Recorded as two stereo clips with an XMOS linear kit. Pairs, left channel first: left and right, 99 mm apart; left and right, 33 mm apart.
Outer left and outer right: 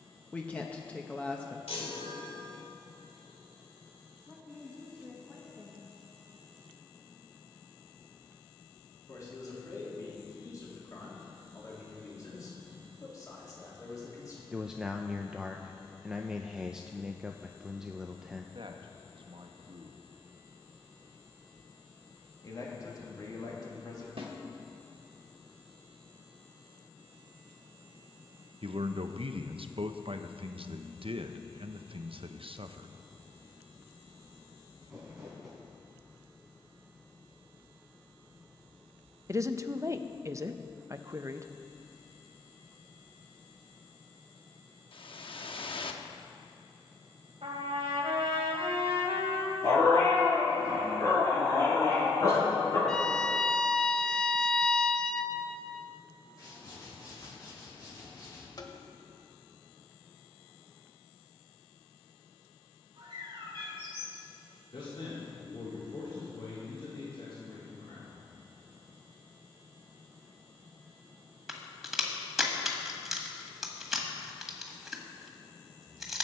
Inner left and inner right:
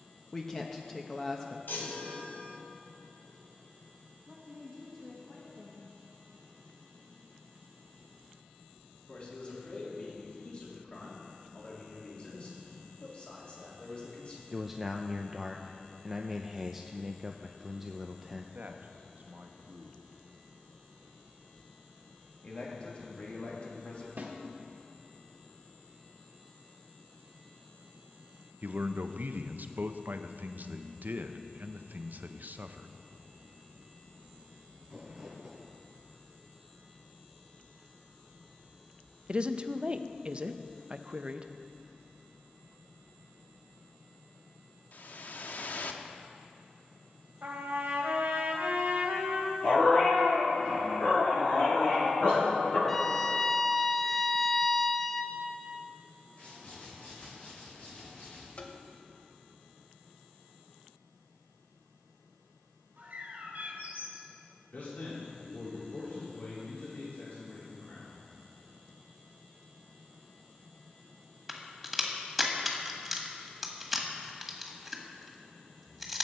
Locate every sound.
0.3 s a woman speaking: 10° left (ahead or behind), 0.7 m
1.7 s a chime: 75° left (ahead or behind), 2 m
4.3 s a woman speaking: 10° left (ahead or behind), 1.5 m
9.1 s a man speaking: 35° left (ahead or behind), 3 m
14.5 s a man speaking: 5° right (ahead or behind), 0.5 m
18.5 s a man speaking: 55° right (ahead or behind), 1.1 m
22.4 s a man speaking: 40° left (ahead or behind), 2.5 m
24.2 s a snare drum: 65° right (ahead or behind), 1.7 m
28.6 s a man speaking: 65° right (ahead or behind), 0.6 m
34.8 s crumpling: centre (ahead or behind), 4 m
39.3 s a woman speaking: 30° right (ahead or behind), 0.6 m
44.9 s a whoosh: 60° left (ahead or behind), 0.8 m
47.4 s a trumpet: 70° right (ahead or behind), 2 m
49.6 s a dog barking: 35° left (ahead or behind), 5 m
52.9 s a violin: 5° left (ahead or behind), 0.5 m
56.4 s a whoosh: 40° left (ahead or behind), 5 m
58.6 s tapping: 40° left (ahead or behind), 1.2 m
63.0 s a bird: 45° right (ahead or behind), 2.5 m
64.7 s a man speaking: 60° left (ahead or behind), 2.5 m
71.5 s a crack: 5° right (ahead or behind), 1.6 m